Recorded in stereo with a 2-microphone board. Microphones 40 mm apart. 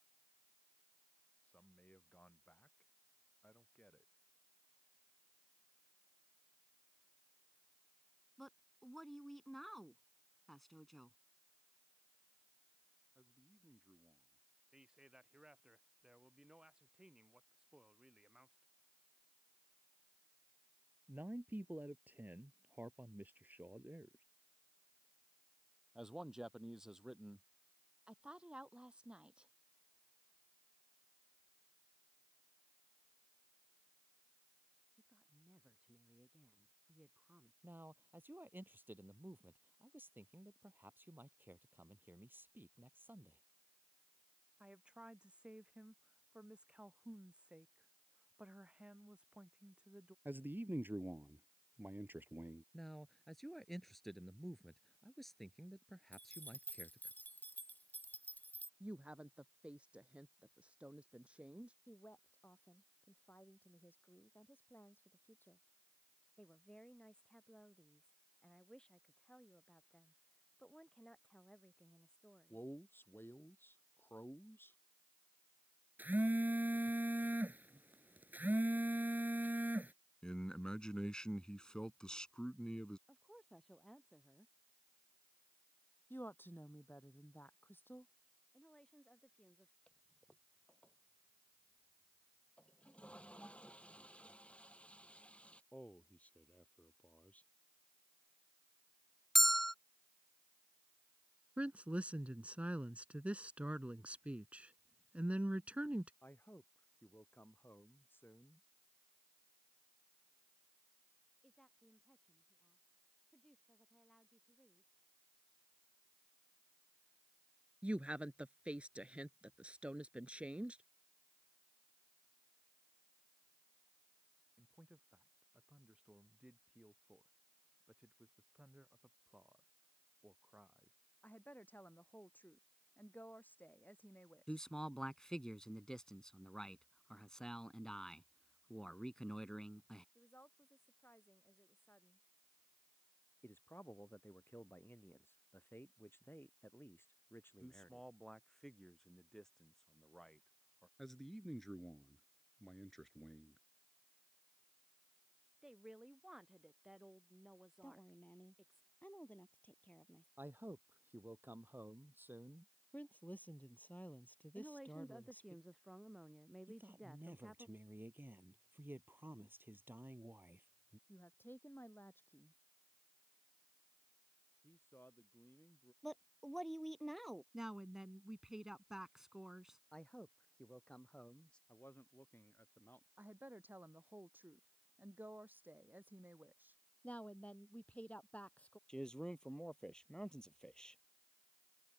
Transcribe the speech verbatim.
Some may have gone back. I don't get it. But what do you eat now? Asked Ojo. As the evening drew on, they say that hereafter there will be no ascertaining what the spoil really amounts to. Nine people out of ten harp on Mister Shaw's errors. As one Japanese has written, I thought it out last night. He thought never to marry again. He had promised. Now, as you are interested in the movement, I was thinking that perhaps you might care to come and hear me speak next Sunday. I have tried to save him for Miss Calhoun's sake, but her hand was pointing to the door. As the evening drew on, my interest waned. Now, as you are interested in the movement, I was thinking that perhaps you might care to come. You haven't the face to hint that the stone has been changed? He wept often, confiding to me his grief and his plans for the future. They were very nice tableaux, these, and I wish I could tell you about them, but one cannot tell everything in a story. Wolves, whales, crows? In imagination, he felt the scrutiny of his... Of course I shall answer her. You ought to know me better than that, Crystal. Inhalations of the fumes of... Oh, he said after a pause. Prince listened in silence to this startling speech, and then returning to... I hope you will come home soon. Is that the impression, he asked, produced by what I allowed you to read? You haven't the face to hint that the stone has been changed? In point of fact, a thunderstorm did peal forth, but it was the thunder of applause, or cries. I had better tell him the whole truth, and go or stay, as he may wish. Two small black figures in the distance on the right are Hassel and I, who are reconnoitering ahead. The result was as surprising as it was sudden. It is probable that they were killed by Indians, a fate which they, at least, richly merited. Two small black figures in the distance on the right are... As the evening drew on, my interest waned. They really wanted it, that old Noah's Ark. Don't worry, Mammy. It's... I'm old enough to take care of myself. I hope you will come home soon. Prince listened in silence to this startling... Inhalations of the fumes of strong ammonia may lead to death. He thought never to marry again, for he had promised his dying wife... You have taken my latchkey. He saw the gleaming... But what do you eat now? Now and then we paid out back scores. I hope you will come home. I wasn't looking at the mountain. I had better tell him the whole truth, and go or stay, as he may wish. Now and then we paid out back scores. She has room for more fish, mountains of fish.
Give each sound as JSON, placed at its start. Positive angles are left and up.
{"t": 1.4, "sound": "a man speaking", "side_deg": 40}
{"t": 8.4, "sound": "a woman speaking", "side_deg": 5}
{"t": 13.2, "sound": "a man speaking", "side_deg": -35}
{"t": 14.7, "sound": "a man speaking", "side_deg": -20}
{"t": 21.1, "sound": "a man speaking", "side_deg": -55}
{"t": 25.9, "sound": "a man speaking", "side_deg": -15}
{"t": 28.1, "sound": "a woman speaking", "side_deg": -30}
{"t": 35.0, "sound": "a woman speaking", "side_deg": -25}
{"t": 37.6, "sound": "a man speaking", "side_deg": -65}
{"t": 44.6, "sound": "a woman speaking", "side_deg": -30}
{"t": 50.2, "sound": "a man speaking", "side_deg": -65}
{"t": 52.7, "sound": "a man speaking", "side_deg": 5}
{"t": 56.1, "sound": "keys jangling", "side_deg": 50}
{"t": 58.8, "sound": "a woman speaking", "side_deg": -35}
{"t": 61.9, "sound": "a woman speaking", "side_deg": 70}
{"t": 66.4, "sound": "a woman speaking", "side_deg": 25}
{"t": 72.5, "sound": "a man speaking", "side_deg": 75}
{"t": 76.0, "sound": "a phone buzzing", "side_deg": -60}
{"t": 80.2, "sound": "a man speaking", "side_deg": 20}
{"t": 83.1, "sound": "a woman speaking", "side_deg": 5}
{"t": 86.1, "sound": "a woman speaking", "side_deg": 70}
{"t": 88.5, "sound": "a woman speaking", "side_deg": 25}
{"t": 89.9, "sound": "a toilet flushing", "side_deg": 35}
{"t": 95.7, "sound": "a man speaking", "side_deg": 40}
{"t": 99.3, "sound": "a bell", "side_deg": 0}
{"t": 101.6, "sound": "a woman speaking", "side_deg": -35}
{"t": 106.2, "sound": "a man speaking", "side_deg": 75}
{"t": 111.4, "sound": "a woman speaking", "side_deg": 10}
{"t": 117.8, "sound": "a woman speaking", "side_deg": -35}
{"t": 124.6, "sound": "a man speaking", "side_deg": -30}
{"t": 131.2, "sound": "a woman speaking", "side_deg": 50}
{"t": 134.5, "sound": "a man speaking", "side_deg": 15}
{"t": 140.2, "sound": "a woman speaking", "side_deg": 80}
{"t": 143.4, "sound": "a man speaking", "side_deg": 85}
{"t": 147.6, "sound": "a man speaking", "side_deg": 15}
{"t": 151.0, "sound": "a man speaking", "side_deg": 10}
{"t": 155.6, "sound": "a woman speaking", "side_deg": -15}
{"t": 157.8, "sound": "a woman speaking", "side_deg": 45}
{"t": 160.4, "sound": "a man speaking", "side_deg": -70}
{"t": 162.9, "sound": "a woman speaking", "side_deg": 50}
{"t": 164.6, "sound": "a woman speaking", "side_deg": -5}
{"t": 166.7, "sound": "a woman speaking", "side_deg": -65}
{"t": 171.1, "sound": "a woman speaking", "side_deg": 75}
{"t": 174.6, "sound": "a man speaking", "side_deg": 80}
{"t": 176.0, "sound": "a woman speaking", "side_deg": 5}
{"t": 177.5, "sound": "a woman speaking", "side_deg": -15}
{"t": 179.9, "sound": "a man speaking", "side_deg": 25}
{"t": 181.7, "sound": "a man speaking", "side_deg": 85}
{"t": 183.2, "sound": "a woman speaking", "side_deg": -55}
{"t": 187.0, "sound": "a woman speaking", "side_deg": 40}
{"t": 188.9, "sound": "a man speaking", "side_deg": 20}